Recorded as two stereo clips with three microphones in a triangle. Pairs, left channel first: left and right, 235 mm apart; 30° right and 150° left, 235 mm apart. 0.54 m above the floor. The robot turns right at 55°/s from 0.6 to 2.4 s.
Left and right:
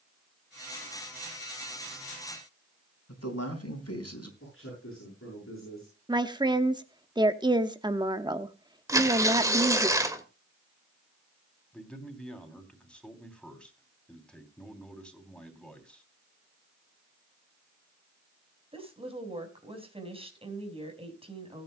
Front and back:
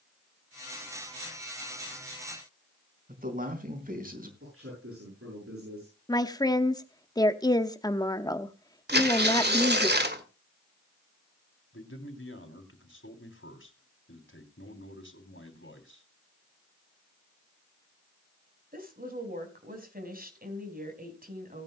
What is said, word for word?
The laughing faces. Oh, check this infernal business. My friends, there is a morrow. You will not be. They did me the honor to consult me first and to take no notice of my advice. This little work was finished in the year eighteen oh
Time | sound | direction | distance
3.1 | a man speaking | 95° left | 4 m
4.4 | a man speaking | 120° left | 8 m
6.1 | a woman speaking | 65° right | 1.0 m
8.9 | tearing paper | 165° right | 1.8 m
11.7 | a man speaking | 5° left | 3 m
18.7 | a woman speaking | 155° right | 4.5 m